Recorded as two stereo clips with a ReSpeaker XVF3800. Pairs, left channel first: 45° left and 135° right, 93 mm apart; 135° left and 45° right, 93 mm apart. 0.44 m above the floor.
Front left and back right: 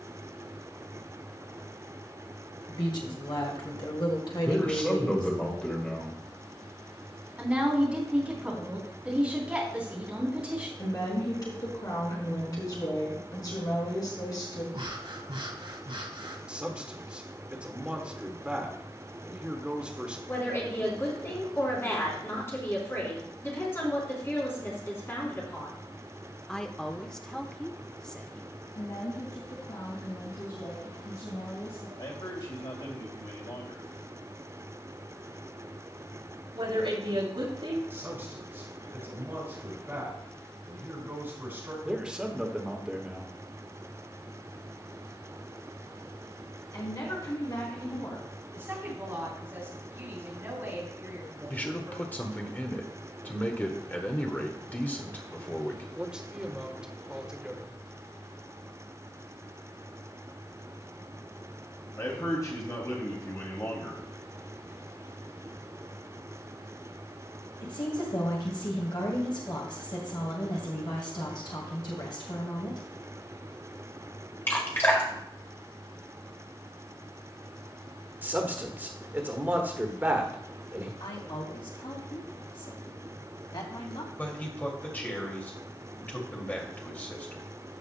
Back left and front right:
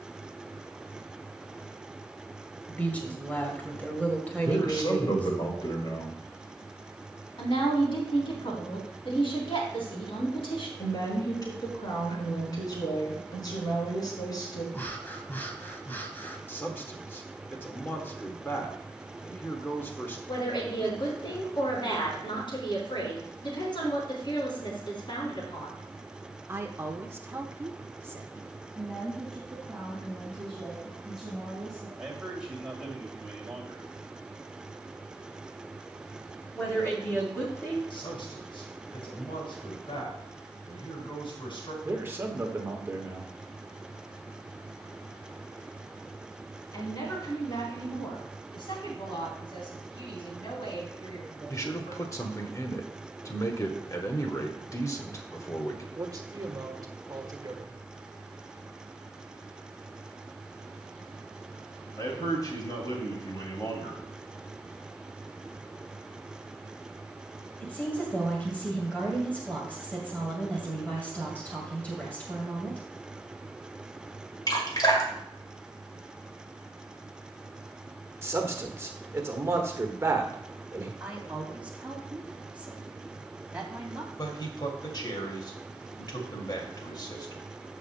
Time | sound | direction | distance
2.7 | a woman speaking | 65° left | 2 m
4.4 | a man speaking | 120° left | 1.8 m
7.4 | a woman speaking | 150° left | 3.5 m
10.8 | a woman speaking | 90° left | 4 m
14.7 | breathing | 155° right | 1.2 m
16.5 | a man speaking | 160° left | 1.4 m
20.3 | a woman speaking | 105° left | 4 m
26.5 | a woman speaking | 30° right | 0.7 m
28.8 | a woman speaking | 40° left | 2.5 m
32.0 | a man speaking | 30° left | 2.5 m
36.5 | a woman speaking | 160° right | 5.5 m
37.9 | a man speaking | 160° left | 4.5 m
41.8 | a man speaking | 70° right | 1.2 m
46.7 | a woman speaking | 90° left | 3.5 m
48.5 | a woman speaking | 160° left | 4 m
51.5 | a man speaking | 105° left | 1.1 m
56.0 | a man speaking | 60° right | 1.2 m
62.0 | a man speaking | 95° left | 2.5 m
67.6 | a woman speaking | 65° left | 2.0 m
74.5 | dripping | 105° left | 2 m
78.2 | a man speaking | 80° right | 1.4 m
81.0 | a woman speaking | 30° left | 2.5 m
84.2 | a man speaking | 115° left | 2 m